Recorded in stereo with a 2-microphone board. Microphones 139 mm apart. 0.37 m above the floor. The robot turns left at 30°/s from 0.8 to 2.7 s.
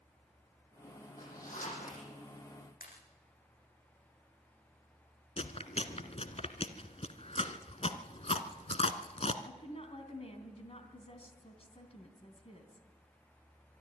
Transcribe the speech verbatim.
I could not like a man who did not possess such sentiments as his.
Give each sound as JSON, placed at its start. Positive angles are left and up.
{"t": 1.2, "sound": "a zipper", "side_deg": 85, "distance_m": 6.5}
{"t": 2.8, "sound": "a pop", "side_deg": 90, "distance_m": 7.5}
{"t": 5.4, "sound": "chewing", "side_deg": 50, "distance_m": 1.1}
{"t": 9.4, "sound": "a woman speaking", "side_deg": 45, "distance_m": 3.0}